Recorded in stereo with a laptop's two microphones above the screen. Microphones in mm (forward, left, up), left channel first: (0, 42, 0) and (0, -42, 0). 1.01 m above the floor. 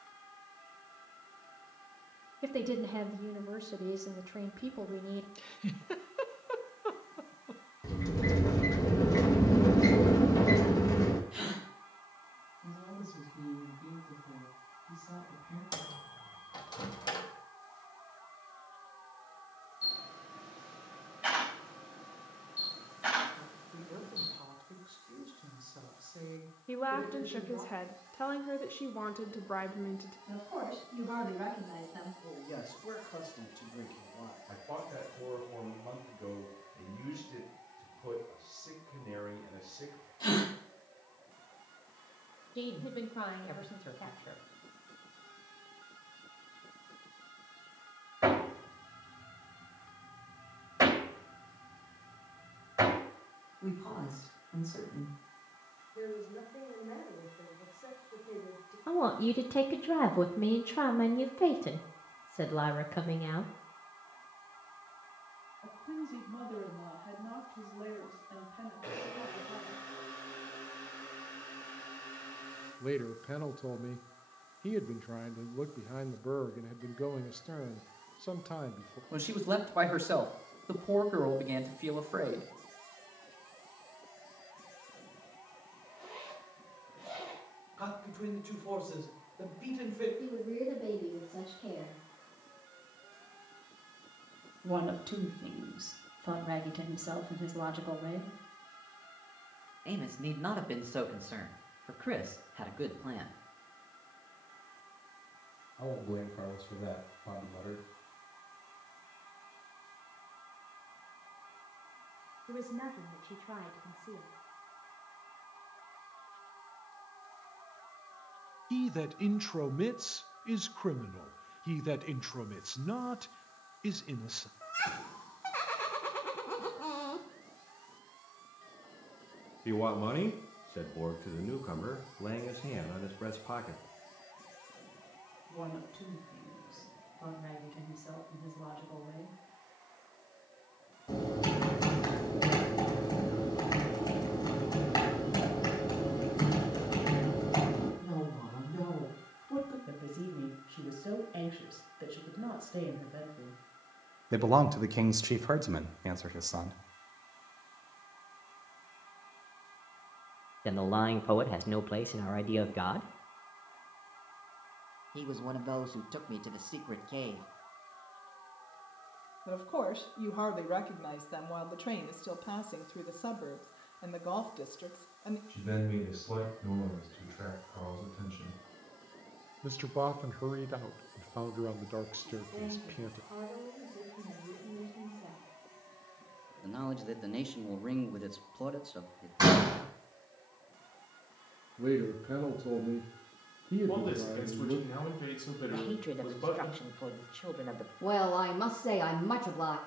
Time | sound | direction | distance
2.4 | a woman speaking | 45° right (ahead or behind) | 1.5 m
5.3 | a giggle | 10° left (ahead or behind) | 0.8 m
7.8 | a sliding door | 45° left (ahead or behind) | 0.9 m
11.3 | a gasp | 10° right (ahead or behind) | 3 m
12.6 | a woman speaking | 10° right (ahead or behind) | 4.5 m
15.7 | a microwave | 55° left (ahead or behind) | 1.1 m
19.8 | a camera shutter | 15° right (ahead or behind) | 5.5 m
23.4 | a woman speaking | 80° right | 3 m
26.7 | a woman speaking | 25° left (ahead or behind) | 0.8 m
30.3 | a woman speaking | 30° right (ahead or behind) | 7 m
32.2 | a man speaking | 55° left (ahead or behind) | 1.8 m
34.5 | a man speaking | 50° right (ahead or behind) | 4.5 m
40.2 | a gasp | 60° left (ahead or behind) | 2.5 m
42.5 | a woman speaking | 75° left (ahead or behind) | 1.5 m
48.2 | hammering | 45° right (ahead or behind) | 2.5 m
53.6 | a woman speaking | 30° left (ahead or behind) | 2.5 m
56.0 | a woman speaking | 45° left (ahead or behind) | 2.5 m
58.9 | a woman speaking | 30° left (ahead or behind) | 0.9 m
65.6 | a woman speaking | 45° right (ahead or behind) | 5.5 m
68.8 | a blender | 25° left (ahead or behind) | 6 m
72.8 | a man speaking | 10° left (ahead or behind) | 0.7 m
79.1 | a man speaking | 30° right (ahead or behind) | 1.4 m
85.9 | a zipper | centre (ahead or behind) | 5.5 m
87.8 | a man speaking | 25° right (ahead or behind) | 4 m
90.2 | a woman speaking | centre (ahead or behind) | 2.5 m
94.6 | a woman speaking | 65° right (ahead or behind) | 1.8 m
99.8 | a man speaking | 25° right (ahead or behind) | 1.1 m
105.8 | a man speaking | 60° left (ahead or behind) | 2.5 m
112.5 | a woman speaking | 45° right (ahead or behind) | 1.0 m
118.7 | a man speaking | 5° right (ahead or behind) | 0.5 m
124.6 | laughter | 25° left (ahead or behind) | 0.6 m
129.7 | a man speaking | 30° left (ahead or behind) | 0.9 m
135.5 | a woman speaking | 10° right (ahead or behind) | 5.5 m
141.1 | typing on a keyboard | 55° left (ahead or behind) | 4 m
148.0 | a woman speaking | 45° left (ahead or behind) | 3 m
149.9 | a woman speaking | 90° right | 3.5 m
154.3 | a man speaking | 45° right (ahead or behind) | 0.6 m
160.7 | a man speaking | 25° left (ahead or behind) | 0.6 m
165.1 | a man speaking | 70° right (ahead or behind) | 0.7 m
169.5 | a woman speaking | 70° left (ahead or behind) | 1.0 m
175.5 | a man speaking | 15° right (ahead or behind) | 5 m
179.6 | a man speaking | 25° right (ahead or behind) | 0.7 m
182.2 | a woman speaking | 75° right (ahead or behind) | 3.5 m
186.6 | a man speaking | 5° right (ahead or behind) | 1.3 m
189.4 | a door slam | 50° right (ahead or behind) | 5.5 m
191.8 | a man speaking | 50° right (ahead or behind) | 0.9 m
193.9 | a man speaking | 65° left (ahead or behind) | 1.9 m
195.7 | a woman speaking | 10° left (ahead or behind) | 1.3 m
198.0 | a woman speaking | 45° left (ahead or behind) | 1.1 m